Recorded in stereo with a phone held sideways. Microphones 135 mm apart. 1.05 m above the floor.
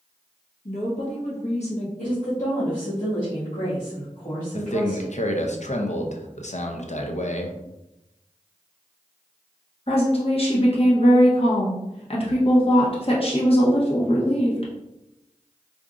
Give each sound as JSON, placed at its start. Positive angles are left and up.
{"t": 0.7, "sound": "a woman speaking", "side_deg": 55, "distance_m": 1.1}
{"t": 2.0, "sound": "a woman speaking", "side_deg": 65, "distance_m": 1.7}
{"t": 4.5, "sound": "a man speaking", "side_deg": 60, "distance_m": 0.6}
{"t": 9.9, "sound": "a woman speaking", "side_deg": 45, "distance_m": 0.9}